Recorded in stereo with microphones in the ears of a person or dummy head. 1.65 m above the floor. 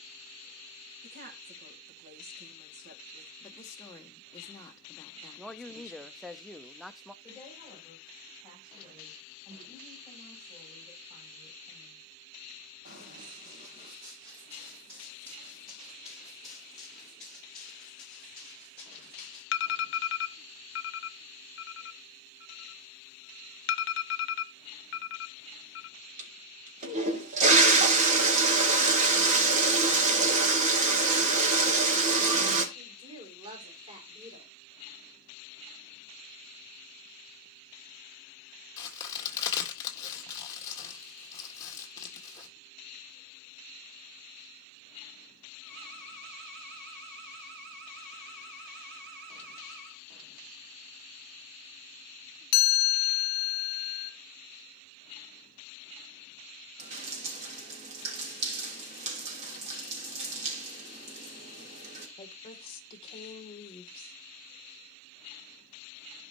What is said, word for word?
The cats about the place came and slept with. But this story is not about that. Nor you neither, says you, not smart. The day, however, passed away, and the evening came on slowly, but finally it came. Like Earth's decaying leaves.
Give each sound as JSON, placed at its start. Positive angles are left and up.
{"t": 1.0, "sound": "a woman speaking", "side_deg": -60, "distance_m": 2.5}
{"t": 3.4, "sound": "a woman speaking", "side_deg": 15, "distance_m": 1.1}
{"t": 5.4, "sound": "a man speaking", "side_deg": 0, "distance_m": 0.6}
{"t": 7.2, "sound": "a woman speaking", "side_deg": 0, "distance_m": 8.5}
{"t": 12.8, "sound": "running footsteps", "side_deg": -50, "distance_m": 3.5}
{"t": 19.5, "sound": "an alarm", "side_deg": 75, "distance_m": 0.7}
{"t": 26.2, "sound": "a toilet flushing", "side_deg": -45, "distance_m": 2.5}
{"t": 32.8, "sound": "a woman speaking", "side_deg": -30, "distance_m": 5.0}
{"t": 38.8, "sound": "a crack", "side_deg": 20, "distance_m": 1.7}
{"t": 45.6, "sound": "an alarm", "side_deg": -85, "distance_m": 4.0}
{"t": 52.5, "sound": "a chime", "side_deg": 60, "distance_m": 0.7}
{"t": 56.8, "sound": "dripping", "side_deg": -45, "distance_m": 3.5}
{"t": 62.2, "sound": "a woman speaking", "side_deg": 30, "distance_m": 1.5}